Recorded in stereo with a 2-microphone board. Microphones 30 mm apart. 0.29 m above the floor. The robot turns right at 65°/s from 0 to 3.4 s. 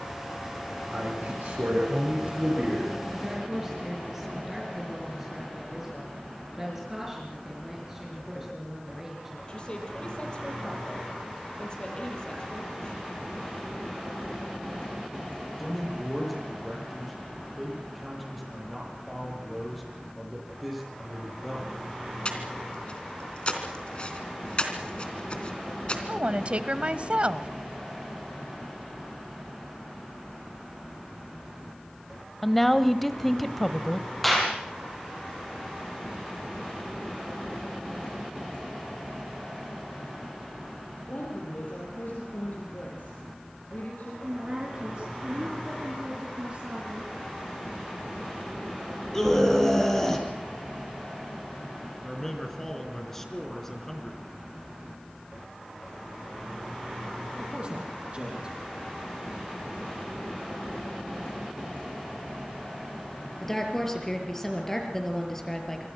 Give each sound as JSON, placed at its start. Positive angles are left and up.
{"t": 0.9, "sound": "a man speaking", "azimuth_deg": -125, "distance_m": 7.0}
{"t": 3.1, "sound": "a woman speaking", "side_deg": -25, "distance_m": 6.0}
{"t": 9.5, "sound": "a woman speaking", "side_deg": 35, "distance_m": 8.0}
{"t": 15.6, "sound": "a man speaking", "side_deg": 0, "distance_m": 9.5}
{"t": 22.2, "sound": "breathing", "side_deg": 35, "distance_m": 3.0}
{"t": 26.1, "sound": "a woman speaking", "side_deg": -45, "distance_m": 1.2}
{"t": 32.4, "sound": "a woman speaking", "side_deg": 5, "distance_m": 1.1}
{"t": 34.2, "sound": "a clap", "side_deg": 5, "distance_m": 8.0}
{"t": 41.1, "sound": "a woman speaking", "side_deg": 75, "distance_m": 7.5}
{"t": 44.2, "sound": "a woman speaking", "side_deg": -35, "distance_m": 4.5}
{"t": 49.1, "sound": "a scream", "side_deg": 15, "distance_m": 8.0}
{"t": 52.0, "sound": "a man speaking", "side_deg": 15, "distance_m": 4.0}
{"t": 57.4, "sound": "a man speaking", "side_deg": -35, "distance_m": 9.5}
{"t": 63.4, "sound": "a woman speaking", "side_deg": 15, "distance_m": 5.5}